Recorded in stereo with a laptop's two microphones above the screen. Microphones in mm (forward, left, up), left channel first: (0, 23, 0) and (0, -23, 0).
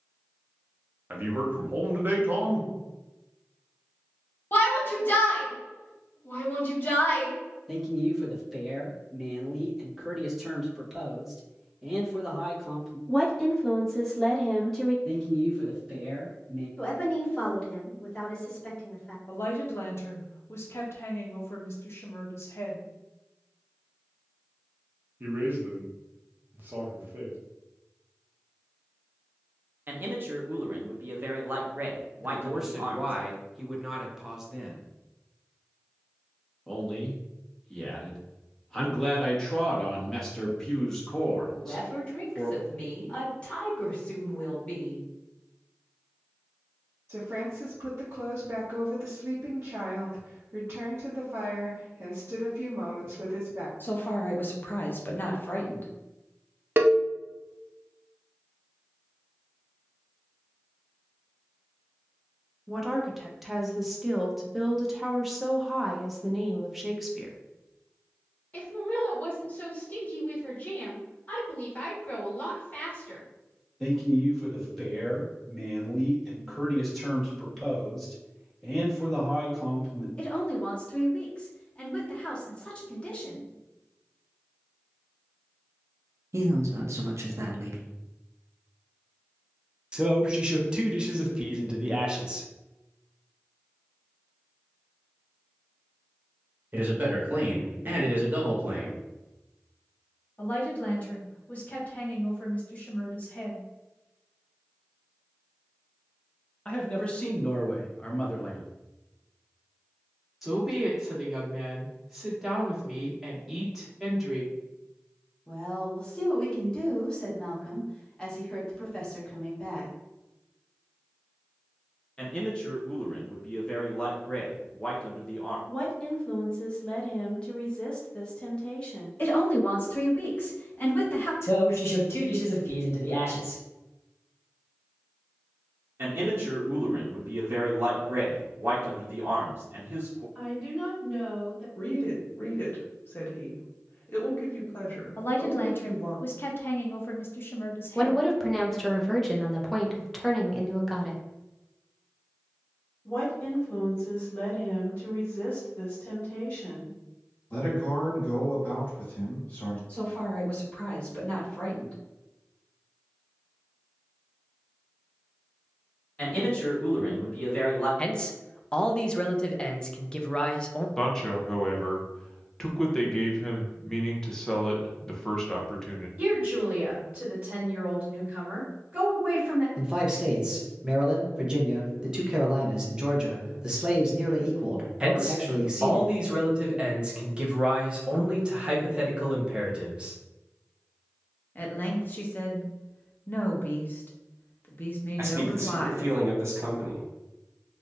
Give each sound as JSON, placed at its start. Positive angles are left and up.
{"t": 1.1, "sound": "a man speaking", "side_deg": -40, "distance_m": 0.8}
{"t": 4.5, "sound": "a shout", "side_deg": 40, "distance_m": 1.5}
{"t": 7.7, "sound": "a man speaking", "side_deg": -5, "distance_m": 1.3}
{"t": 13.1, "sound": "a woman speaking", "side_deg": 0, "distance_m": 1.4}
{"t": 15.1, "sound": "a man speaking", "side_deg": -10, "distance_m": 0.8}
{"t": 16.8, "sound": "a woman speaking", "side_deg": 15, "distance_m": 1.7}
{"t": 19.3, "sound": "a woman speaking", "side_deg": 60, "distance_m": 0.9}
{"t": 25.2, "sound": "a man speaking", "side_deg": -45, "distance_m": 0.9}
{"t": 29.9, "sound": "a man speaking", "side_deg": -45, "distance_m": 0.7}
{"t": 32.2, "sound": "a man speaking", "side_deg": -10, "distance_m": 0.7}
{"t": 36.7, "sound": "a man speaking", "side_deg": 10, "distance_m": 1.4}
{"t": 41.5, "sound": "a woman speaking", "side_deg": 25, "distance_m": 1.8}
{"t": 47.1, "sound": "a woman speaking", "side_deg": -55, "distance_m": 0.8}
{"t": 53.8, "sound": "a woman speaking", "side_deg": 45, "distance_m": 0.7}
{"t": 56.8, "sound": "a cowbell", "side_deg": -50, "distance_m": 0.5}
{"t": 62.7, "sound": "a woman speaking", "side_deg": -5, "distance_m": 0.9}
{"t": 68.5, "sound": "a woman speaking", "side_deg": 30, "distance_m": 1.5}
{"t": 73.8, "sound": "a man speaking", "side_deg": 0, "distance_m": 1.8}
{"t": 80.2, "sound": "a woman speaking", "side_deg": 20, "distance_m": 1.4}
{"t": 86.3, "sound": "a man speaking", "side_deg": -70, "distance_m": 0.7}
{"t": 89.9, "sound": "a man speaking", "side_deg": -20, "distance_m": 0.6}
{"t": 96.7, "sound": "a man speaking", "side_deg": -40, "distance_m": 1.2}
{"t": 100.4, "sound": "a woman speaking", "side_deg": 30, "distance_m": 1.9}
{"t": 106.7, "sound": "a man speaking", "side_deg": 25, "distance_m": 0.8}
{"t": 110.4, "sound": "a woman speaking", "side_deg": -5, "distance_m": 1.6}
{"t": 115.5, "sound": "a woman speaking", "side_deg": 20, "distance_m": 1.1}
{"t": 122.2, "sound": "a man speaking", "side_deg": 20, "distance_m": 0.7}
{"t": 125.7, "sound": "a woman speaking", "side_deg": 20, "distance_m": 0.7}
{"t": 129.2, "sound": "a woman speaking", "side_deg": 40, "distance_m": 1.4}
{"t": 131.4, "sound": "a man speaking", "side_deg": 60, "distance_m": 1.1}
{"t": 136.0, "sound": "a man speaking", "side_deg": -50, "distance_m": 1.0}
{"t": 140.3, "sound": "a woman speaking", "side_deg": -15, "distance_m": 1.9}
{"t": 141.8, "sound": "a woman speaking", "side_deg": 50, "distance_m": 1.0}
{"t": 145.2, "sound": "a woman speaking", "side_deg": 50, "distance_m": 0.5}
{"t": 147.9, "sound": "a woman speaking", "side_deg": 0, "distance_m": 0.8}
{"t": 153.1, "sound": "a woman speaking", "side_deg": 50, "distance_m": 1.3}
{"t": 157.5, "sound": "a man speaking", "side_deg": 40, "distance_m": 1.5}
{"t": 159.9, "sound": "a woman speaking", "side_deg": 35, "distance_m": 1.4}
{"t": 166.2, "sound": "a man speaking", "side_deg": 35, "distance_m": 1.4}
{"t": 168.0, "sound": "a man speaking", "side_deg": 20, "distance_m": 0.5}
{"t": 171.0, "sound": "a man speaking", "side_deg": 15, "distance_m": 0.6}
{"t": 176.2, "sound": "a woman speaking", "side_deg": -35, "distance_m": 1.2}
{"t": 179.8, "sound": "a man speaking", "side_deg": -15, "distance_m": 0.8}
{"t": 185.0, "sound": "a man speaking", "side_deg": -20, "distance_m": 0.8}
{"t": 191.6, "sound": "a woman speaking", "side_deg": 40, "distance_m": 0.8}
{"t": 195.2, "sound": "a man speaking", "side_deg": -70, "distance_m": 1.1}